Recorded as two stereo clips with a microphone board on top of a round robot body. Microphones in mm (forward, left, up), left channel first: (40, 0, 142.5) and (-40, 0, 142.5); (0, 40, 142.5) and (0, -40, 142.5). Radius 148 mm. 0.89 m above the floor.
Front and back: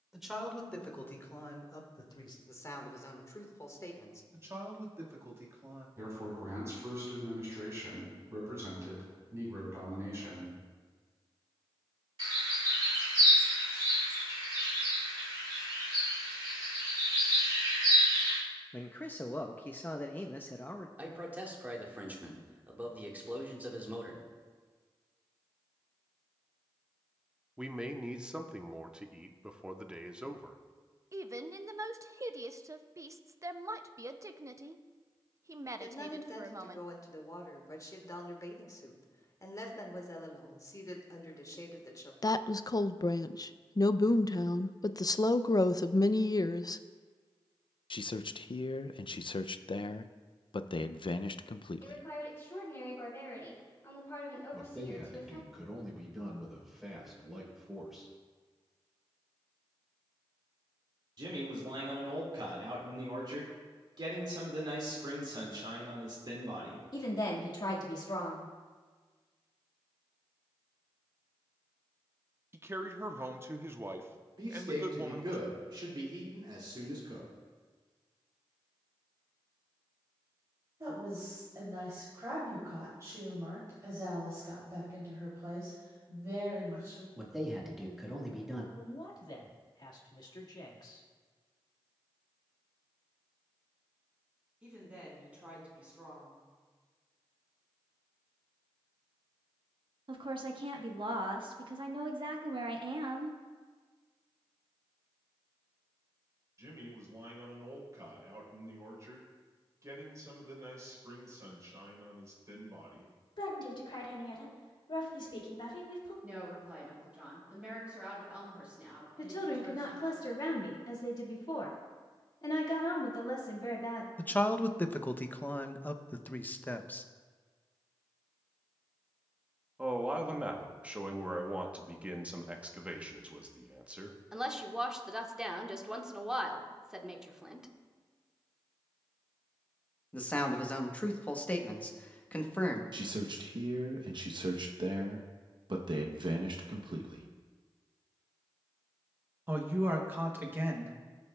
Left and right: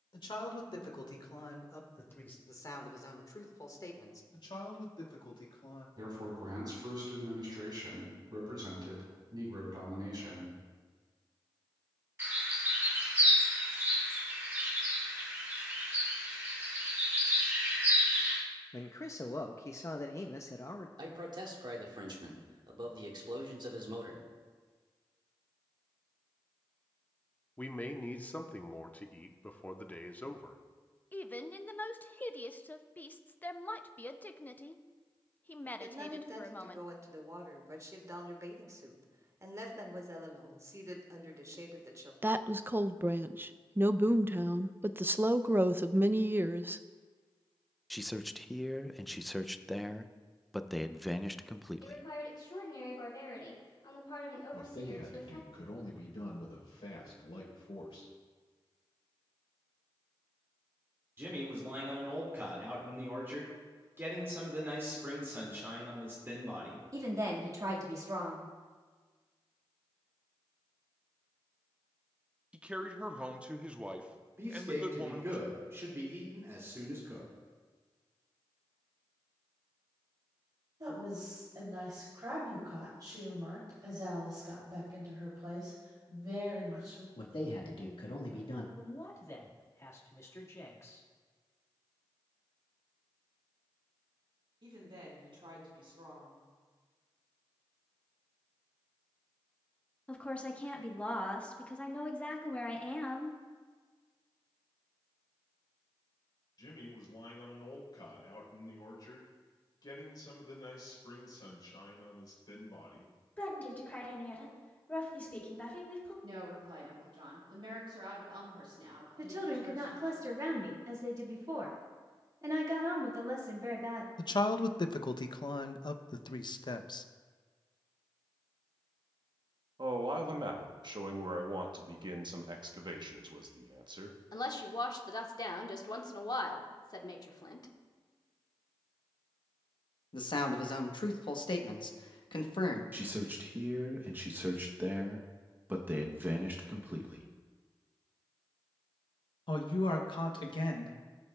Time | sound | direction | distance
0.1 | a man speaking | 95° left | 2 m
2.5 | a man speaking | 50° left | 1.6 m
4.3 | a man speaking | 120° left | 1.8 m
6.0 | a man speaking | 125° right | 4 m
12.2 | a bird | 150° right | 3 m
18.7 | a man speaking | 55° left | 0.7 m
21.0 | a man speaking | 110° right | 1.6 m
27.6 | a man speaking | 120° left | 0.9 m
31.1 | a woman speaking | 150° left | 0.7 m
35.8 | a woman speaking | 40° right | 1.5 m
42.2 | a woman speaking | 30° right | 0.5 m
47.9 | a man speaking | straight ahead | 0.5 m
51.8 | a woman speaking | 55° left | 3.5 m
54.5 | a man speaking | 95° left | 3.5 m
61.2 | a man speaking | 150° right | 2 m
66.9 | a woman speaking | 40° right | 1.9 m
72.5 | a man speaking | 155° right | 0.9 m
74.4 | a man speaking | 145° right | 2.5 m
80.8 | a woman speaking | 125° right | 3 m
87.2 | a man speaking | 95° left | 1.6 m
88.8 | a man speaking | 35° left | 2.0 m
94.6 | a woman speaking | 105° right | 4.5 m
100.1 | a woman speaking | 165° left | 1.3 m
106.6 | a man speaking | 130° left | 3.5 m
113.4 | a woman speaking | 25° left | 3 m
116.2 | a woman speaking | 105° right | 4.5 m
119.2 | a woman speaking | 40° right | 2.0 m
124.2 | a man speaking | 70° left | 0.7 m
129.8 | a man speaking | 105° right | 1.1 m
134.3 | a woman speaking | 100° left | 1.3 m
140.1 | a man speaking | 70° left | 1.1 m
142.9 | a man speaking | 155° right | 0.9 m
149.5 | a man speaking | 115° left | 0.9 m